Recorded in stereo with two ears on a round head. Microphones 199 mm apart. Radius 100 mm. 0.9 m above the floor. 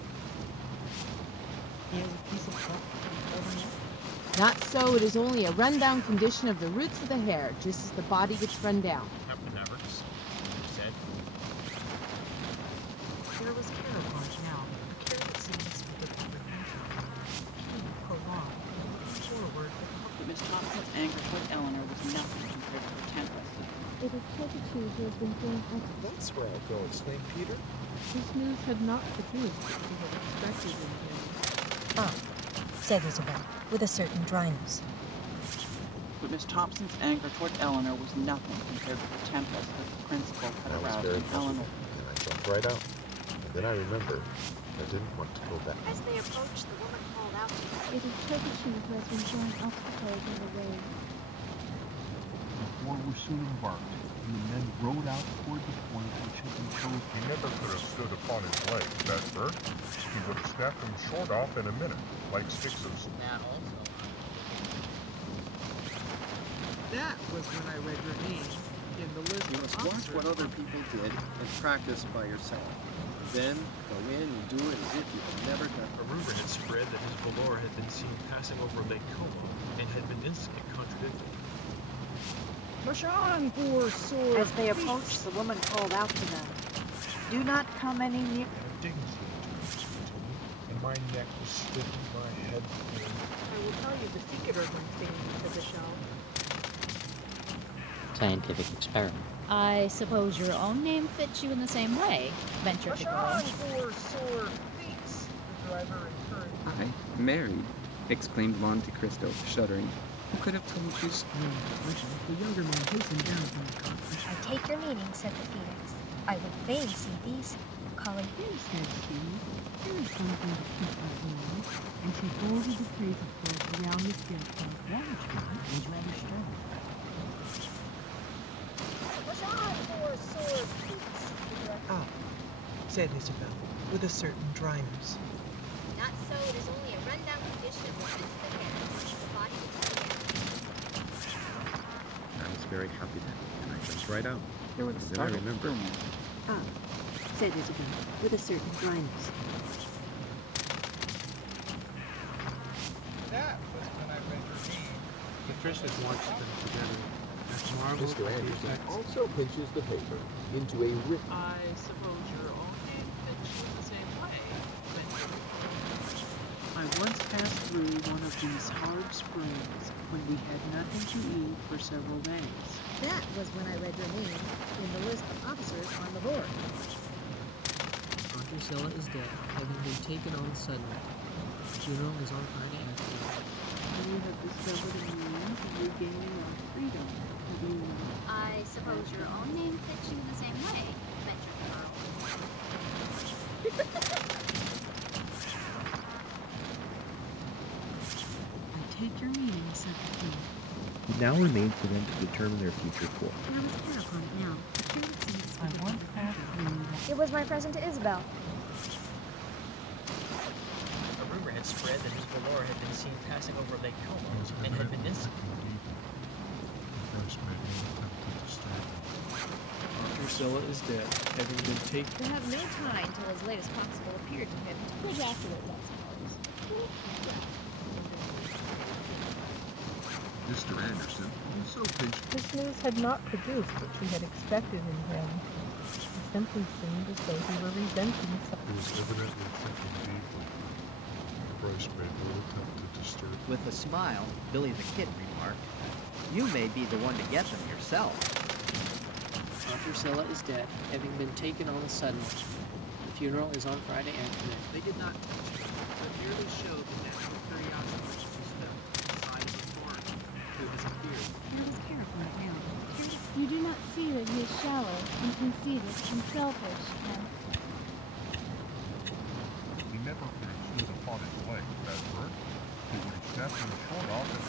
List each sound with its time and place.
1.9 s a man speaking: 30° left (ahead or behind)
4.4 s a woman speaking: 20° left (ahead or behind)
9.3 s a man speaking: 65° left (ahead or behind)
13.3 s a woman speaking: 65° left (ahead or behind)
20.2 s a woman speaking: 35° left (ahead or behind)
24.0 s a woman speaking: 25° left (ahead or behind)
26.0 s a man speaking: 35° left (ahead or behind)
28.1 s a woman speaking: 45° right (ahead or behind)
32.0 s a woman speaking: 20° right (ahead or behind)
36.2 s a woman speaking: 20° right (ahead or behind)
40.6 s a man speaking: 25° left (ahead or behind)
45.8 s a woman speaking: 70° right (ahead or behind)
47.9 s a woman speaking: 40° right (ahead or behind)
52.6 s a man speaking: 10° right (ahead or behind)
57.1 s a man speaking: 15° left (ahead or behind)
63.2 s a man speaking: 55° right (ahead or behind)
66.9 s a woman speaking: centre (ahead or behind)
69.5 s a man speaking: 60° right (ahead or behind)
76.0 s a man speaking: 80° left
82.8 s a woman speaking: 40° right (ahead or behind)
84.3 s a woman speaking: 5° left (ahead or behind)
88.5 s a man speaking: 40° right (ahead or behind)
93.5 s a woman speaking: 55° right (ahead or behind)
98.2 s a man speaking: 20° left (ahead or behind)
99.5 s a woman speaking: 30° right (ahead or behind)
102.9 s a woman speaking: 5° left (ahead or behind)
106.7 s a man speaking: 50° left (ahead or behind)
111.3 s a man speaking: 55° left (ahead or behind)
114.3 s a woman speaking: centre (ahead or behind)
118.4 s a woman speaking: 40° right (ahead or behind)
124.9 s a man speaking: 45° left (ahead or behind)
129.2 s a woman speaking: 15° left (ahead or behind)
131.9 s a woman speaking: 50° right (ahead or behind)
135.9 s a woman speaking: 45° right (ahead or behind)
142.3 s a man speaking: 5° left (ahead or behind)
144.8 s a man speaking: 10° left (ahead or behind)
146.5 s a woman speaking: 60° left (ahead or behind)
153.3 s a woman speaking: 45° right (ahead or behind)
155.5 s a man speaking: 65° right (ahead or behind)
158.0 s a man speaking: 20° left (ahead or behind)
161.3 s a woman speaking: 75° left (ahead or behind)
166.8 s a woman speaking: 60° left (ahead or behind)
173.0 s a woman speaking: 15° left (ahead or behind)
178.3 s a man speaking: 25° left (ahead or behind)
183.9 s a woman speaking: 60° left (ahead or behind)
188.3 s a woman speaking: 70° left (ahead or behind)
193.6 s a giggle: 5° right (ahead or behind)
198.7 s a woman speaking: 55° left (ahead or behind)
201.1 s a man speaking: 45° left (ahead or behind)
203.4 s a woman speaking: 75° left (ahead or behind)
205.6 s a woman speaking: 5° right (ahead or behind)
207.1 s a woman speaking: 10° right (ahead or behind)
211.2 s a man speaking: 60° right (ahead or behind)
214.3 s a man speaking: 70° left (ahead or behind)
220.0 s a man speaking: 35° left (ahead or behind)
222.2 s a woman speaking: 35° left (ahead or behind)
225.0 s a woman speaking: 25° left (ahead or behind)
226.5 s a woman speaking: 60° left (ahead or behind)
230.5 s a man speaking: 65° left (ahead or behind)
232.3 s a woman speaking: 15° left (ahead or behind)
238.7 s a man speaking: 75° left (ahead or behind)
243.5 s a man speaking: 45° right (ahead or behind)
249.7 s a man speaking: 35° right (ahead or behind)
254.7 s a man speaking: 75° left (ahead or behind)
261.4 s a woman speaking: 90° left
263.4 s a woman speaking: 20° left (ahead or behind)
267.5 s a whoosh: 10° right (ahead or behind)
269.9 s a man speaking: 15° left (ahead or behind)